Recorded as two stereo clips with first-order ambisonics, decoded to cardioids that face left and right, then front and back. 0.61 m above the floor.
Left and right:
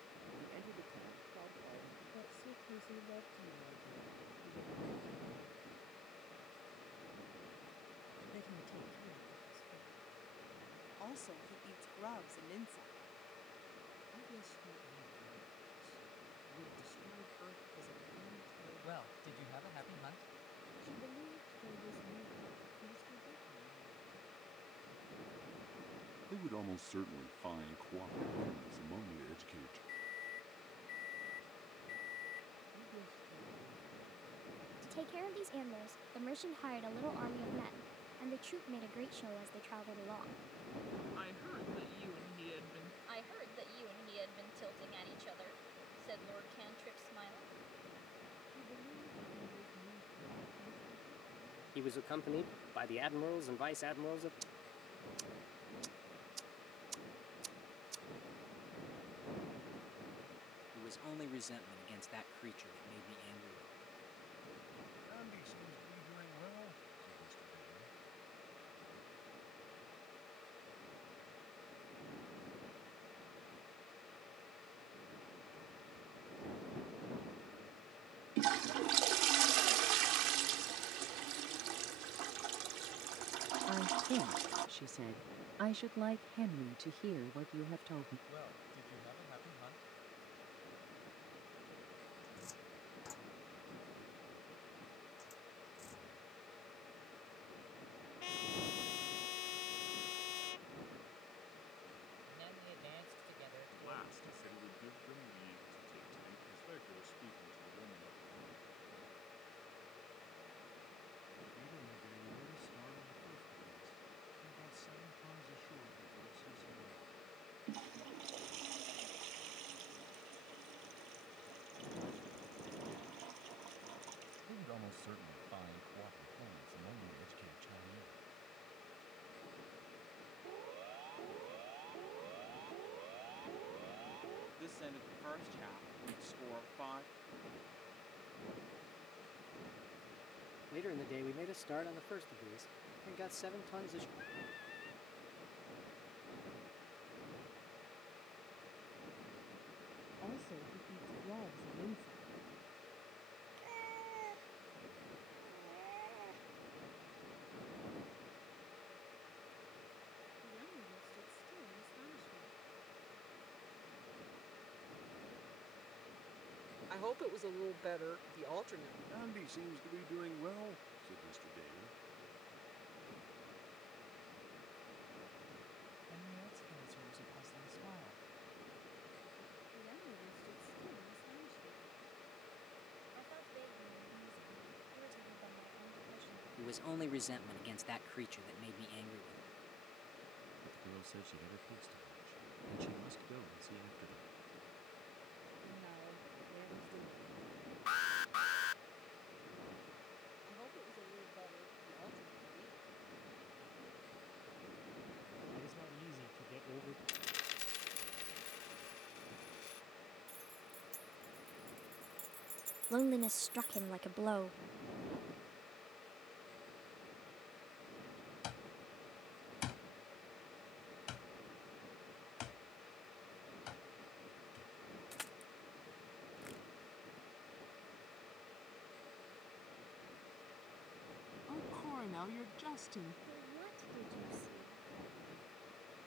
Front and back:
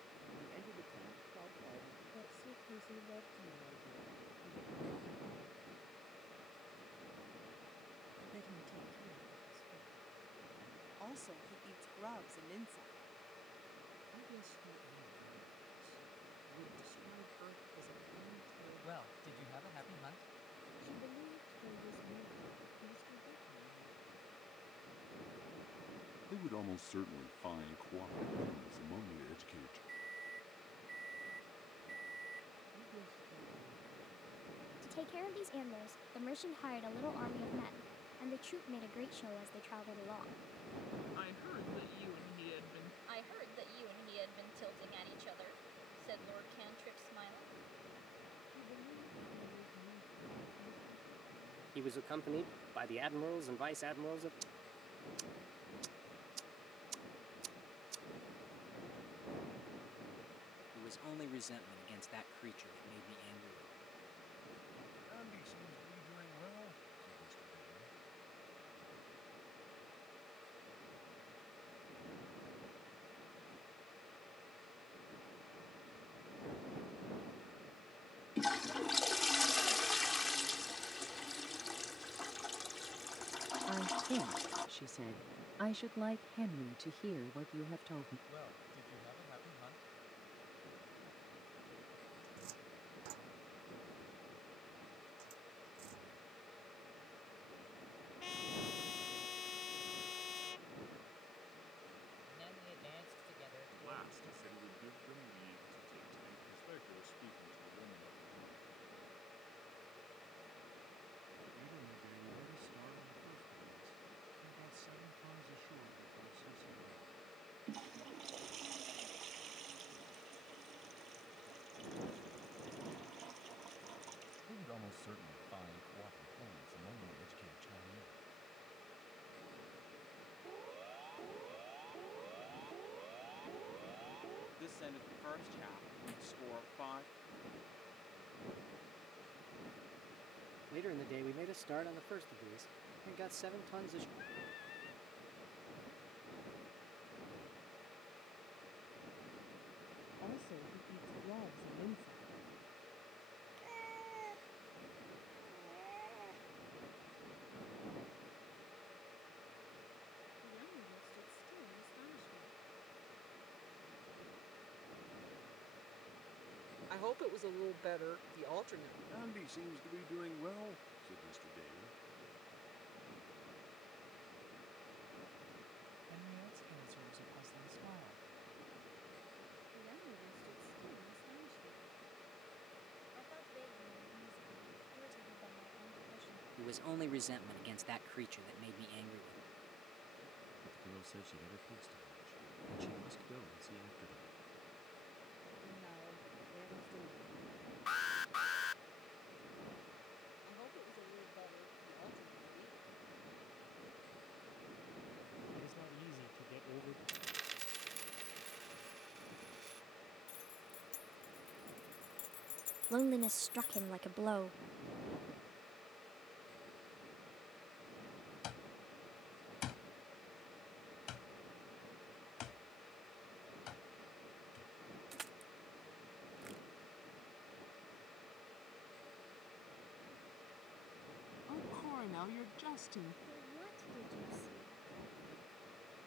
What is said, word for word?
When he entered the tent, Bob cried, "That sick person left you, my dear. You will be making him well." Let him take care of his food. Also, he eats grubs and insects. I guess what I would describe Earth as a planetary... Well, did you have a happy hunt? She believed there was no one who was forgetting. They would almost certainly find cooperative humans among the educated. To take care of these animals, the merchant hired a little army of men, and the troop made a great show as they traveled along. I heard that you and he had been... I heard that you and he had been tilting at each other, said Lord Cantrip, smiling. He was accompanied by the admirals and vice admirals of... It was only resentment against that creature that made me angry. Andy seems to be doing well, said Mister Bailey. I think, she said, I should like Henry to hear what you have told me. Well, did you have a happy hunt? And then they advanced together. Last, he said he would give them leave to take time to perspective of speaking to the woman of the home. Later in the day, we already started on the first place. About seven pounds ashore before ceasing work. They would almost certainly find cooperative homes among the educated Chinese. This ended the first half with a score of five. Later in the day, we made a start on the first of these and got seven tons of... Also, he eats grubs and insects. The animal stood still in astonishment. I hope it was a little better, the alternate. Andy seems to be doing well, said Mister Daly. Henriette's answer was a puzzling smile. The animal stood still in astonishment. I felt vaguely uneasy, irritated by my own depression. It was only resentment against that creature that made me angry with her. The girl said she had her kids to watch, and she must go and see after them. No, there was the... I hope it was a little better, the alternate. It is not easy to get over... Loneliness struck him like a blow. Oh, Cora, now you're jesting. What did you see?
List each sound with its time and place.
0.4 s a man speaking: 105° right; by 2.0 s 110° right
2.1 s a woman speaking: 70° left
8.3 s a woman speaking: 115° left
11.0 s a woman speaking: 95° left
14.1 s a man speaking: 170° left
18.8 s a man speaking: 60° left
20.8 s a woman speaking: 20° left
26.3 s a man speaking: 25° right
29.9 s a microwave: 105° left
32.7 s a man speaking: 125° right
34.8 s a woman speaking: 45° right
41.1 s a woman speaking: 5° left
43.1 s a woman speaking: 155° right
48.5 s a woman speaking: 5° left
51.8 s a man speaking: 120° left
54.4 s ticking: 145° right
60.7 s a man speaking: 35° left
65.1 s a man speaking: 60° left
78.4 s a toilet flushing: 80° right
83.7 s a woman speaking: 95° right
88.3 s a man speaking: 55° left
92.2 s a cupboard door: 160° left
98.2 s a trumpet: 65° left
102.2 s a man speaking: 80° right
103.7 s a man speaking: 125° left
106.5 s a man speaking: 25° left
111.5 s a man speaking: 160° left
117.7 s a toilet flushing: 125° right
124.5 s a man speaking: 90° right
130.4 s a siren: 110° right; by 134.5 s 120° right
134.6 s a woman speaking: 15° right
136.1 s a thud: 80° right
140.7 s a man speaking: 155° left
144.2 s singing: 35° left
150.2 s a woman speaking: 15° left
153.5 s a cat meowing: 110° right
160.4 s a woman speaking: 5° left
166.9 s a woman speaking: 155° right
169.1 s a man speaking: 85° right
176.1 s a woman speaking: 175° right
179.7 s a woman speaking: 135° left
183.2 s a woman speaking: 85° right
186.6 s a man speaking: 155° left
190.6 s a man speaking: 100° right
195.6 s a woman speaking: 90° right
197.9 s an alarm: 60° left
200.5 s a woman speaking: 5° left
205.6 s a man speaking: 15° left
207.1 s a dropped coin: 105° left
210.3 s keys jangling: 15° right
212.9 s a woman speaking: 135° right
218.4 s an alarm clock: 45° left
225.1 s crushing: 155° left
231.5 s a woman speaking: 15° left
233.3 s a woman speaking: 90° right